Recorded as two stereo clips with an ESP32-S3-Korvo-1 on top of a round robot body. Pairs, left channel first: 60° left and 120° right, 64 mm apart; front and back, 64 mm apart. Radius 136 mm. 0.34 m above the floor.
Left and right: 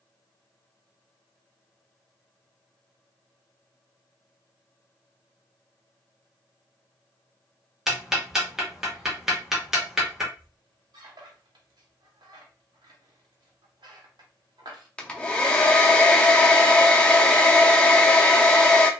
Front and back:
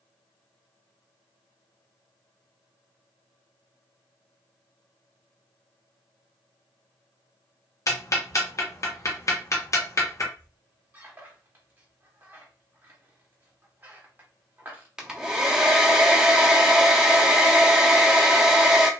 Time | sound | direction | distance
7.9 | ticking | 35° right | 1.0 m
10.3 | a squeak | 115° right | 0.8 m
15.0 | a hair dryer | 115° left | 0.8 m